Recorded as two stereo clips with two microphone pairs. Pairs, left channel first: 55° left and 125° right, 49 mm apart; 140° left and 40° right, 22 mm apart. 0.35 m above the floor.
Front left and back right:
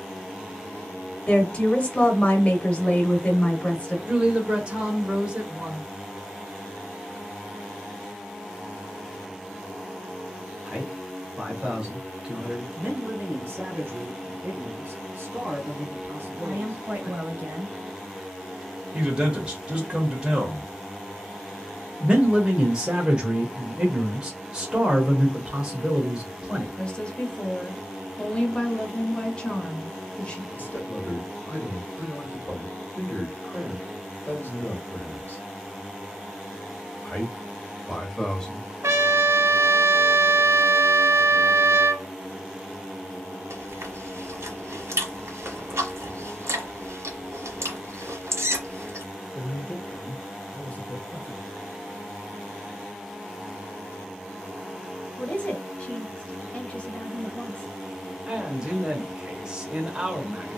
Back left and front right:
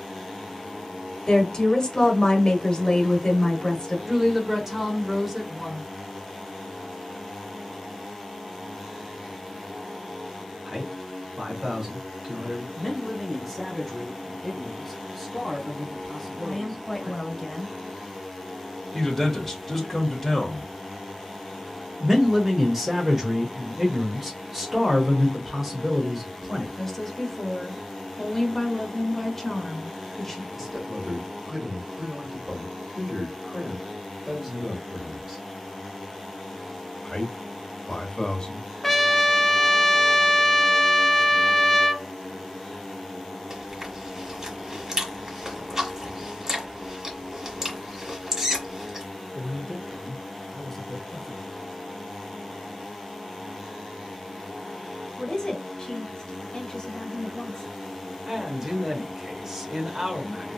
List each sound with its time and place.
1.3 s a woman speaking: 105° left, 1.1 m
4.1 s a woman speaking: 105° right, 1.0 m
10.7 s a man speaking: 80° right, 1.3 m
12.8 s a man speaking: 120° right, 1.5 m
16.4 s a woman speaking: 145° right, 1.3 m
18.9 s a man speaking: 140° right, 1.0 m
22.0 s a man speaking: 105° right, 0.9 m
26.8 s a woman speaking: 80° left, 0.9 m
30.5 s a man speaking: 25° left, 1.4 m
37.0 s a man speaking: 120° left, 1.0 m
38.8 s a trumpet: 145° right, 0.5 m
43.5 s chewing: 110° right, 1.4 m
49.4 s a man speaking: 75° left, 0.9 m
55.2 s a woman speaking: 105° left, 1.4 m
58.3 s a man speaking: 85° right, 0.9 m